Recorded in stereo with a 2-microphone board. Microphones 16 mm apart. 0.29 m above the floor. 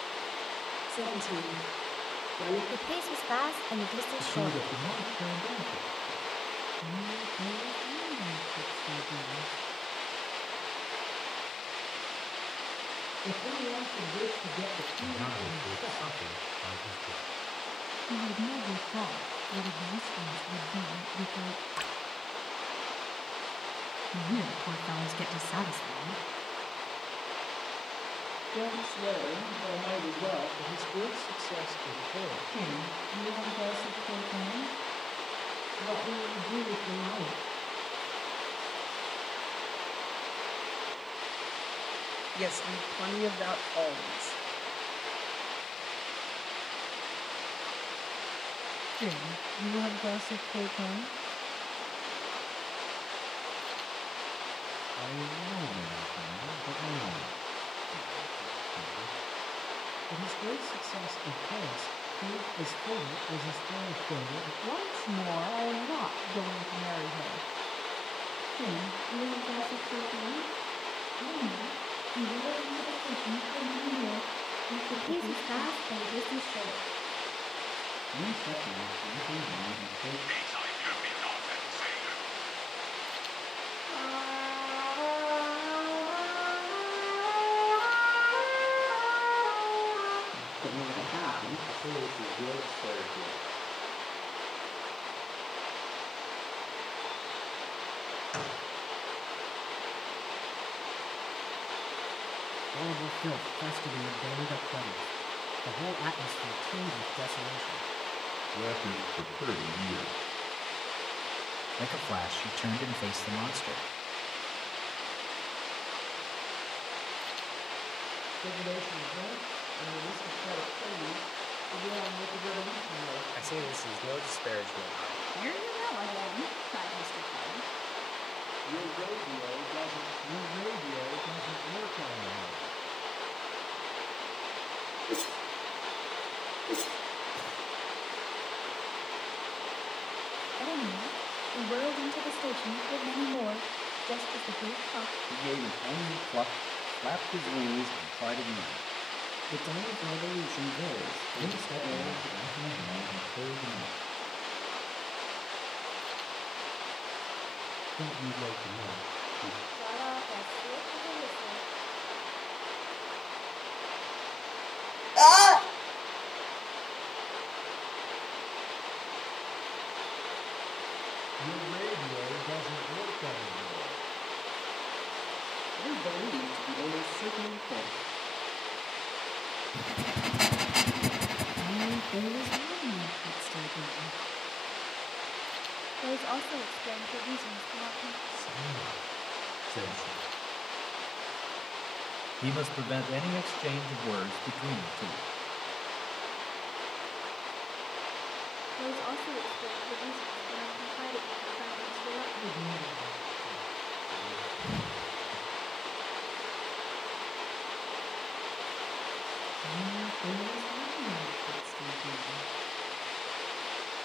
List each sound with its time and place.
0.9 s a woman speaking: 30° left (ahead or behind), 5.5 m
2.7 s a woman speaking: centre (ahead or behind), 1.0 m
4.2 s a man speaking: 55° left (ahead or behind), 2.5 m
6.8 s a woman speaking: 65° left (ahead or behind), 3 m
13.2 s a man speaking: 75° left (ahead or behind), 8 m
15.0 s a man speaking: 15° left (ahead or behind), 2.5 m
18.1 s a woman speaking: 10° left (ahead or behind), 2.5 m
21.8 s dripping: 15° right (ahead or behind), 1.4 m
24.1 s a woman speaking: 45° left (ahead or behind), 2.5 m
28.5 s a woman speaking: 75° left (ahead or behind), 9 m
30.6 s a man speaking: 30° left (ahead or behind), 5.5 m
32.5 s a woman speaking: 20° left (ahead or behind), 5.5 m
35.8 s a woman speaking: 75° left (ahead or behind), 6.5 m
42.4 s a woman speaking: 10° right (ahead or behind), 1.2 m
49.0 s a woman speaking: 30° left (ahead or behind), 1.3 m
55.0 s a man speaking: 50° left (ahead or behind), 2 m
60.1 s a man speaking: 40° left (ahead or behind), 4 m
64.6 s a woman speaking: 50° left (ahead or behind), 1.6 m
68.5 s a woman speaking: 80° left, 7 m
71.2 s a woman speaking: 55° left (ahead or behind), 6.5 m
74.9 s a woman speaking: 75° left (ahead or behind), 4.5 m
78.1 s a man speaking: 65° left (ahead or behind), 7.5 m
80.3 s whispering: 35° right (ahead or behind), 1.1 m
83.9 s a trumpet: 75° left (ahead or behind), 9.5 m
90.3 s a woman speaking: 70° left (ahead or behind), 6 m
91.7 s a man speaking: 70° left (ahead or behind), 7 m
98.3 s a gunshot: 50° left (ahead or behind), 5 m
102.7 s a man speaking: 50° left (ahead or behind), 1.3 m
108.5 s a man speaking: 40° left (ahead or behind), 1.9 m
111.8 s a man speaking: centre (ahead or behind), 1.4 m
118.4 s a woman speaking: 75° left (ahead or behind), 10 m
123.3 s a man speaking: 20° left (ahead or behind), 1.0 m
125.3 s a woman speaking: 20° left (ahead or behind), 2 m
128.7 s a man speaking: 70° left (ahead or behind), 7.5 m
130.2 s a man speaking: centre (ahead or behind), 2.5 m
135.1 s a whoosh: 70° left (ahead or behind), 3.5 m
140.6 s a woman speaking: 25° left (ahead or behind), 1.7 m
145.3 s a man speaking: 25° left (ahead or behind), 1.4 m
149.5 s a man speaking: 15° left (ahead or behind), 6.5 m
151.3 s a man speaking: 75° left (ahead or behind), 8 m
158.0 s a man speaking: 75° left (ahead or behind), 4 m
159.7 s a woman speaking: 75° left (ahead or behind), 9.5 m
165.2 s a scream: 45° left (ahead or behind), 1.5 m
171.4 s a man speaking: 45° left (ahead or behind), 4 m
175.8 s a man speaking: 45° left (ahead or behind), 6.5 m
179.7 s breathing: 20° right (ahead or behind), 1.8 m
181.6 s a woman speaking: 45° left (ahead or behind), 3.5 m
186.0 s a woman speaking: 10° right (ahead or behind), 1.1 m
188.3 s a man speaking: 65° left (ahead or behind), 4.5 m
192.4 s a man speaking: 15° right (ahead or behind), 1.2 m
198.8 s a woman speaking: 45° left (ahead or behind), 3.5 m
202.3 s a man speaking: 80° left, 9 m
204.6 s a thud: 50° left (ahead or behind), 2 m
209.6 s a woman speaking: 20° left (ahead or behind), 9 m